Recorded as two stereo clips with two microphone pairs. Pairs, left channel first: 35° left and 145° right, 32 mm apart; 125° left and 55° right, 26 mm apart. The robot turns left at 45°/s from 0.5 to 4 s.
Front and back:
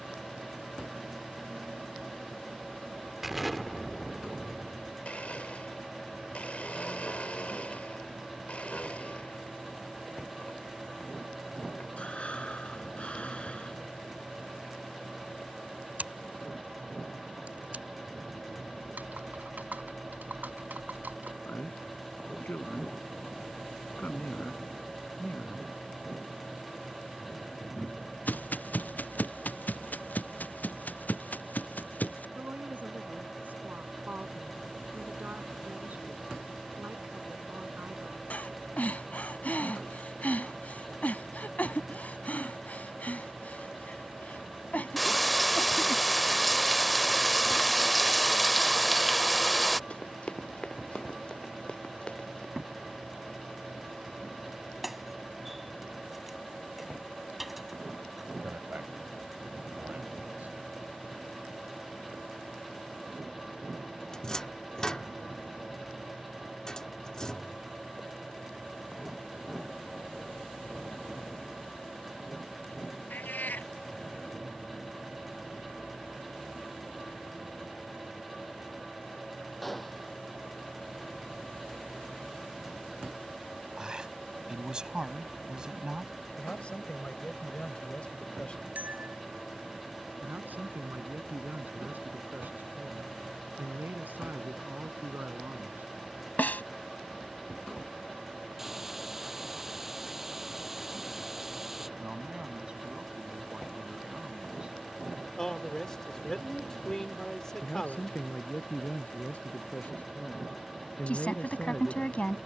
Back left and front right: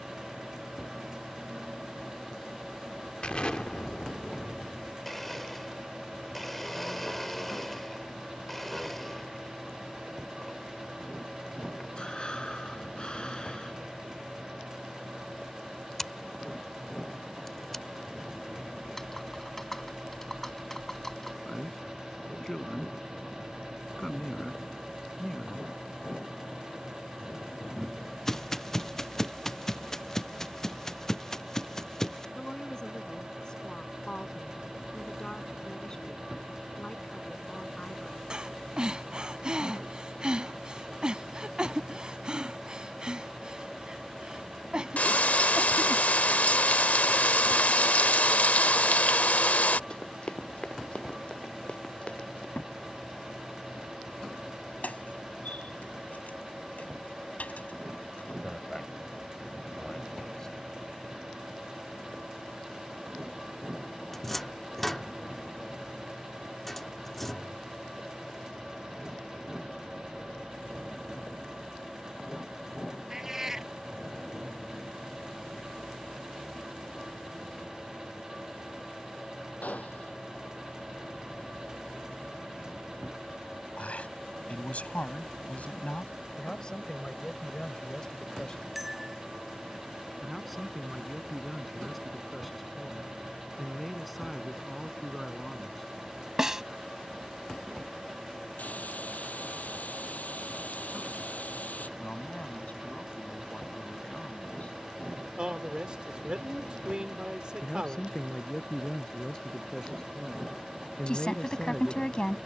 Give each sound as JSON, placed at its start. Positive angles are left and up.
{"t": 3.2, "sound": "an explosion", "azimuth_deg": 140}
{"t": 5.0, "sound": "a blender", "azimuth_deg": 50}
{"t": 12.0, "sound": "breathing", "azimuth_deg": 80}
{"t": 16.0, "sound": "scissors", "azimuth_deg": -155}
{"t": 18.8, "sound": "typing on a keyboard", "azimuth_deg": -155}
{"t": 21.4, "sound": "a man speaking", "azimuth_deg": 60}
{"t": 27.8, "sound": "footsteps", "azimuth_deg": 55}
{"t": 32.4, "sound": "a woman speaking", "azimuth_deg": -165}
{"t": 38.3, "sound": "breathing", "azimuth_deg": 5}
{"t": 45.0, "sound": "frying", "azimuth_deg": 125}
{"t": 49.9, "sound": "running footsteps", "azimuth_deg": 85}
{"t": 52.5, "sound": "a crack", "azimuth_deg": 130}
{"t": 58.4, "sound": "a man speaking", "azimuth_deg": -165}
{"t": 64.1, "sound": "a cupboard door", "azimuth_deg": 65}
{"t": 73.1, "sound": "a cat meowing", "azimuth_deg": 25}
{"t": 79.6, "sound": "a gunshot", "azimuth_deg": 120}
{"t": 83.8, "sound": "a man speaking", "azimuth_deg": 150}
{"t": 86.4, "sound": "a man speaking", "azimuth_deg": 75}
{"t": 88.8, "sound": "a bell", "azimuth_deg": -130}
{"t": 90.2, "sound": "a man speaking", "azimuth_deg": -140}
{"t": 96.4, "sound": "a snare drum", "azimuth_deg": 20}
{"t": 98.6, "sound": "a hiss", "azimuth_deg": 135}
{"t": 102.0, "sound": "a man speaking", "azimuth_deg": 160}
{"t": 105.4, "sound": "a man speaking", "azimuth_deg": -30}
{"t": 107.6, "sound": "a man speaking", "azimuth_deg": 65}
{"t": 111.1, "sound": "a woman speaking", "azimuth_deg": 80}